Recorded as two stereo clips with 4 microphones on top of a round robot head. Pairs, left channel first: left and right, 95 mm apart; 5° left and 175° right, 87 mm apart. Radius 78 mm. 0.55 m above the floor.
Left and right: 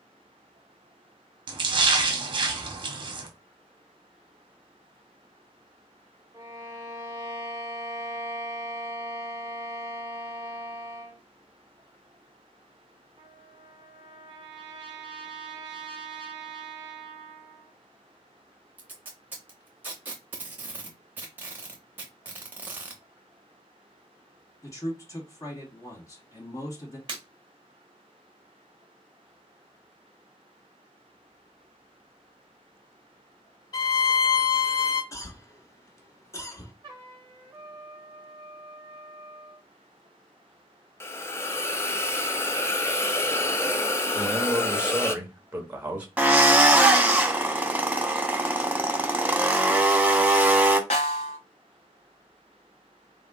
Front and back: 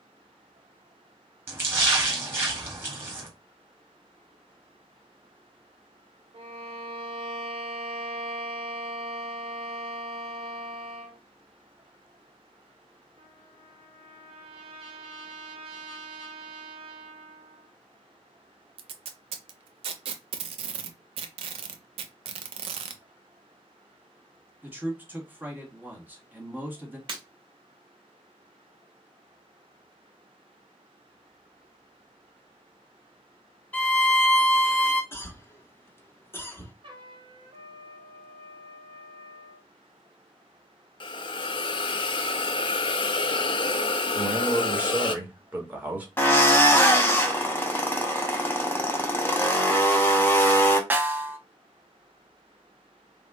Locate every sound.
1.5 s a splash: 115° right, 1.4 m
6.3 s a violin: 160° right, 0.5 m
13.2 s a trumpet: 145° right, 1.8 m
18.8 s tape being pulled: 165° right, 0.5 m
24.6 s a man speaking: 125° left, 1.7 m
27.1 s breaking glass: 135° right, 1.9 m
33.7 s a violin: 75° left, 1.4 m
35.1 s a cough: 50° left, 1.1 m
36.8 s a trumpet: 145° right, 1.6 m
41.0 s a hiss: 25° left, 0.6 m
44.1 s a man speaking: 140° right, 1.3 m
46.2 s a drill: 30° right, 1.0 m
50.9 s a snare drum: 120° left, 0.8 m